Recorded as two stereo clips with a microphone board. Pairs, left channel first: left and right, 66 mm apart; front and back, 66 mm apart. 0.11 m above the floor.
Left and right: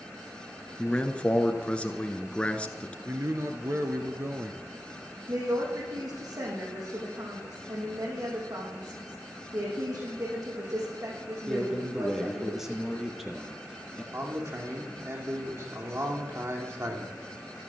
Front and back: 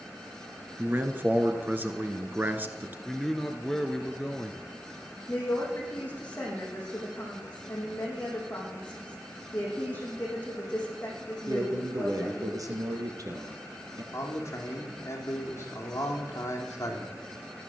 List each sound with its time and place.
0.8 s a man speaking: 145° left, 1.3 m
3.0 s a man speaking: 90° right, 1.4 m
5.3 s a woman speaking: 70° right, 6 m
11.5 s a man speaking: 175° right, 2.5 m
14.1 s a man speaking: 50° right, 4 m